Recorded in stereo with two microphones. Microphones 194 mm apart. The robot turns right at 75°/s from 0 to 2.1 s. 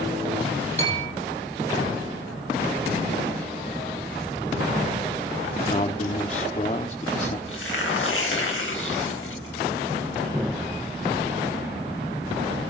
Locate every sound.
0.8 s a bell: 85° left, 9 m; by 1.1 s 60° left (ahead or behind), 9 m
5.6 s a man speaking: 35° left (ahead or behind), 1.7 m
7.5 s tearing paper: 85° left, 3 m
10.3 s an explosion: 5° right (ahead or behind), 2.5 m